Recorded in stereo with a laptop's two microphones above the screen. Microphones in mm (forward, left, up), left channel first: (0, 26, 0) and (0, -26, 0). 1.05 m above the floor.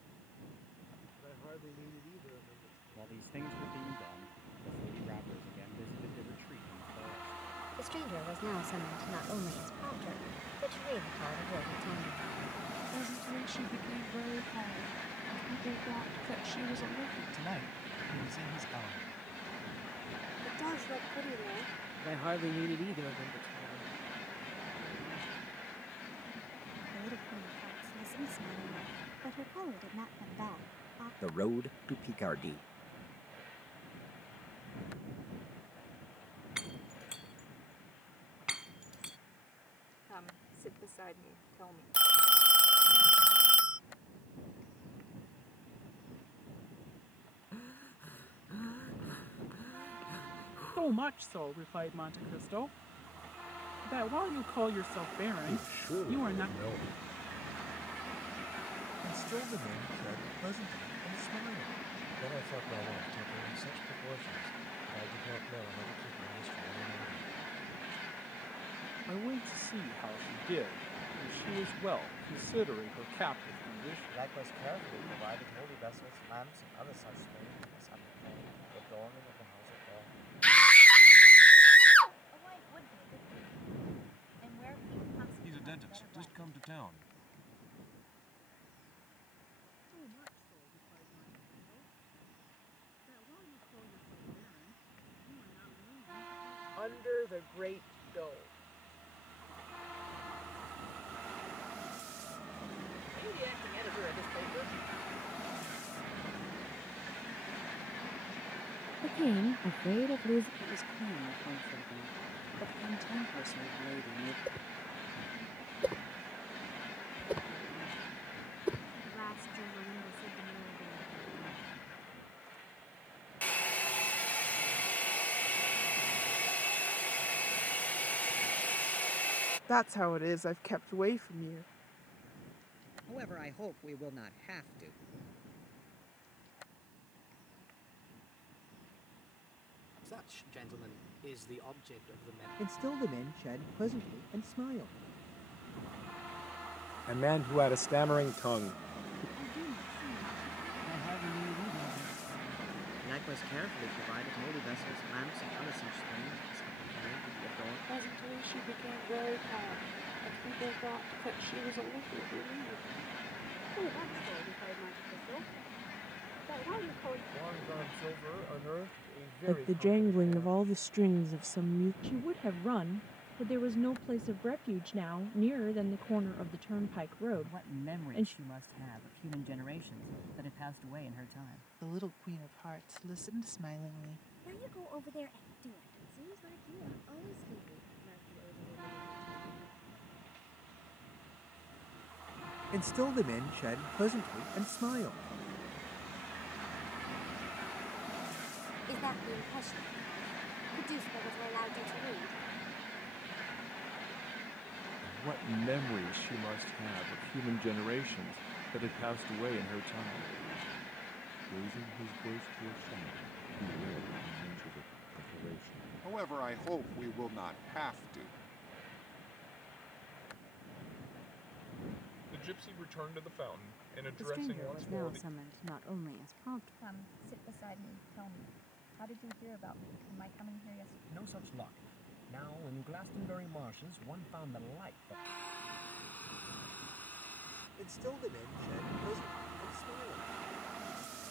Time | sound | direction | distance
1.2 | a woman speaking | 75° left (ahead or behind) | ?
3.0 | a man speaking | 35° right (ahead or behind) | ?
7.8 | a woman speaking | 5° right (ahead or behind) | ?
12.9 | a woman speaking | centre (ahead or behind) | ?
17.3 | a man speaking | 5° left (ahead or behind) | ?
20.4 | a woman speaking | 70° left (ahead or behind) | ?
22.0 | a woman speaking | 30° right (ahead or behind) | ?
26.9 | a woman speaking | 75° right (ahead or behind) | ?
31.2 | a man speaking | 55° left (ahead or behind) | ?
36.6 | breaking glass | 15° right (ahead or behind) | ?
40.1 | a woman speaking | 45° left (ahead or behind) | ?
41.9 | a phone ringing | 25° right (ahead or behind) | ?
47.5 | breathing | 40° left (ahead or behind) | ?
50.8 | a woman speaking | 45° right (ahead or behind) | ?
55.5 | a man speaking | 45° left (ahead or behind) | ?
59.0 | a man speaking | 60° right (ahead or behind) | ?
62.2 | a man speaking | 15° left (ahead or behind) | ?
69.1 | a man speaking | 40° right (ahead or behind) | ?
74.1 | a man speaking | 70° right (ahead or behind) | ?
80.4 | a scream | 25° left (ahead or behind) | ?
82.3 | a woman speaking | 20° left (ahead or behind) | ?
85.4 | a man speaking | 10° left (ahead or behind) | ?
89.9 | a woman speaking | 50° left (ahead or behind) | ?
96.8 | a woman speaking | 5° right (ahead or behind) | ?
103.1 | a man speaking | 45° right (ahead or behind) | ?
109.0 | a woman speaking | 30° left (ahead or behind) | ?
110.6 | a woman speaking | 75° left (ahead or behind) | ?
114.5 | a whoosh | 30° right (ahead or behind) | ?
119.0 | a woman speaking | 45° left (ahead or behind) | ?
123.4 | a hair dryer | 30° left (ahead or behind) | ?
129.7 | a woman speaking | 65° left (ahead or behind) | ?
133.1 | a man speaking | 5° right (ahead or behind) | ?
140.1 | a man speaking | centre (ahead or behind) | ?
142.6 | a man speaking | 75° right (ahead or behind) | ?
147.1 | a man speaking | 55° left (ahead or behind) | ?
149.4 | a woman speaking | 20° right (ahead or behind) | ?
150.8 | a woman speaking | 20° left (ahead or behind) | ?
153.0 | a man speaking | 5° right (ahead or behind) | ?
157.9 | a woman speaking | 30° right (ahead or behind) | ?
163.8 | a woman speaking | 55° left (ahead or behind) | ?
167.3 | a man speaking | 35° right (ahead or behind) | ?
169.5 | a woman speaking | 60° right (ahead or behind) | ?
172.0 | a woman speaking | 20° right (ahead or behind) | ?
177.3 | a man speaking | 45° right (ahead or behind) | ?
181.8 | a woman speaking | 15° right (ahead or behind) | ?
184.4 | a woman speaking | 40° left (ahead or behind) | ?
186.1 | a woman speaking | 75° right (ahead or behind) | ?
192.7 | a man speaking | 50° right (ahead or behind) | ?
198.9 | a woman speaking | 80° left | ?
205.0 | a man speaking | 40° right (ahead or behind) | ?
211.5 | a man speaking | 45° left (ahead or behind) | ?
216.0 | a man speaking | 5° right (ahead or behind) | ?
222.3 | a man speaking | 20° right (ahead or behind) | ?
224.2 | a woman speaking | 55° right (ahead or behind) | ?
226.8 | a woman speaking | 65° left (ahead or behind) | ?
231.1 | a man speaking | 40° right (ahead or behind) | ?
235.2 | sawing | 35° left (ahead or behind) | ?
237.8 | a man speaking | 70° right (ahead or behind) | ?